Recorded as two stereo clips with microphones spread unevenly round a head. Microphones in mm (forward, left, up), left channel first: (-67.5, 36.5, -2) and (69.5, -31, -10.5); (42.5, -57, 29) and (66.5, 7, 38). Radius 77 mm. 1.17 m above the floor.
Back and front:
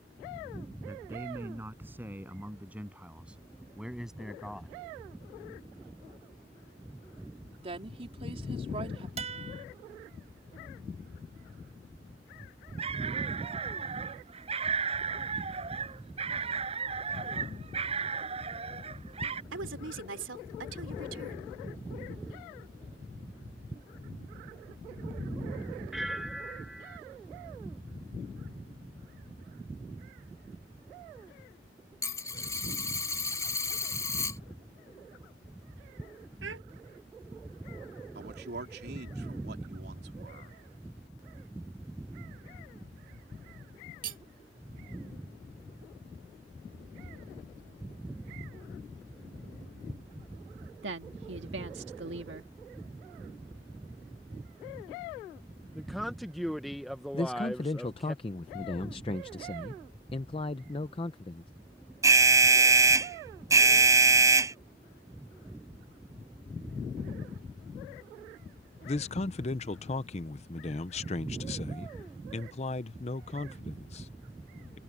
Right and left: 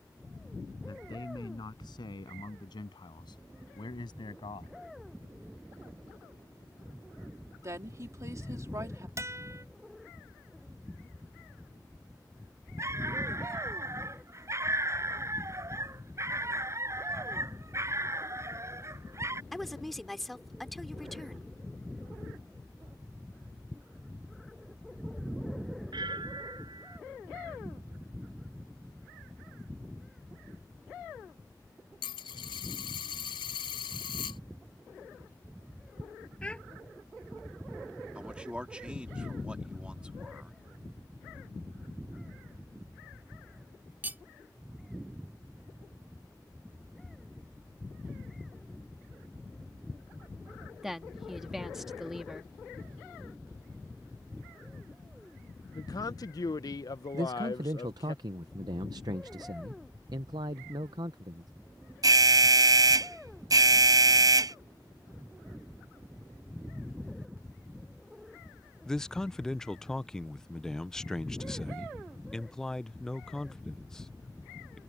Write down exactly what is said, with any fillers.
that they may not say among the Gentiles, where is their God? Then he placed his right hand. I was amusing myself until you returned. You are changed from what you once were. Then he advanced the lever. The contiguity of the this lives confidential of talking with Madame, strange to say, implied no confidence. This confidential talking with Madame, strange to say, implied no confidence.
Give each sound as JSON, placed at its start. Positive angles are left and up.
{"t": 0.9, "sound": "a man speaking", "azimuth_deg": -100}
{"t": 7.6, "sound": "a woman speaking", "azimuth_deg": 30}
{"t": 9.2, "sound": "a guitar", "azimuth_deg": 25}
{"t": 12.8, "sound": "a dog barking", "azimuth_deg": 25}
{"t": 19.5, "sound": "a woman speaking", "azimuth_deg": -20}
{"t": 25.9, "sound": "a bell", "azimuth_deg": 60}
{"t": 32.0, "sound": "a dropped coin", "azimuth_deg": -140}
{"t": 36.4, "sound": "a child speaking", "azimuth_deg": -35}
{"t": 38.1, "sound": "a man speaking", "azimuth_deg": -5}
{"t": 44.0, "sound": "cutlery clinking", "azimuth_deg": 10}
{"t": 50.8, "sound": "a woman speaking", "azimuth_deg": -15}
{"t": 55.8, "sound": "a man speaking", "azimuth_deg": -115}
{"t": 57.1, "sound": "a man speaking", "azimuth_deg": 100}
{"t": 62.0, "sound": "an alarm", "azimuth_deg": 45}
{"t": 68.8, "sound": "a man speaking", "azimuth_deg": 180}